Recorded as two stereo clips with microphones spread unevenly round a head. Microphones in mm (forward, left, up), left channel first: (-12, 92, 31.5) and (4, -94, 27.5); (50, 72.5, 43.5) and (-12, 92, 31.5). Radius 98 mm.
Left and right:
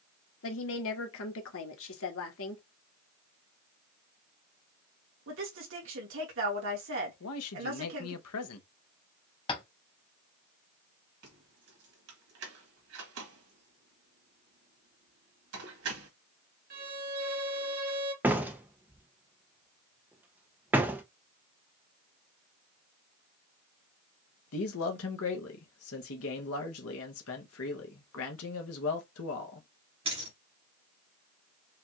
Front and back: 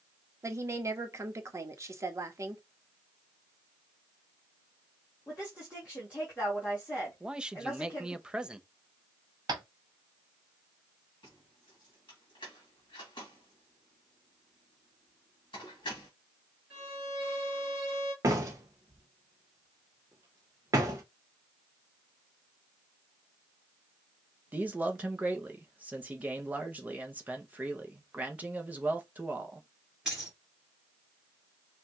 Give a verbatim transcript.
But he may never come to claim it, she said, laughing. With this distinction, take thou what I said. Why should you make me a present? These loved him greatly, since he gained largely and spent freely, granting of his wealth to all.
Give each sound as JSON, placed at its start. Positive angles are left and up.
{"t": 0.4, "sound": "a woman speaking", "azimuth_deg": 115, "distance_m": 1.1}
{"t": 5.3, "sound": "a woman speaking", "azimuth_deg": -110, "distance_m": 1.7}
{"t": 7.2, "sound": "a man speaking", "azimuth_deg": 85, "distance_m": 0.7}
{"t": 9.5, "sound": "tapping", "azimuth_deg": 155, "distance_m": 0.6}
{"t": 11.2, "sound": "keys jangling", "azimuth_deg": -75, "distance_m": 2.0}
{"t": 16.7, "sound": "a violin", "azimuth_deg": -105, "distance_m": 1.2}
{"t": 18.2, "sound": "a door slam", "azimuth_deg": -160, "distance_m": 0.5}
{"t": 24.5, "sound": "a man speaking", "azimuth_deg": 90, "distance_m": 0.8}
{"t": 30.1, "sound": "a dropped coin", "azimuth_deg": -95, "distance_m": 1.8}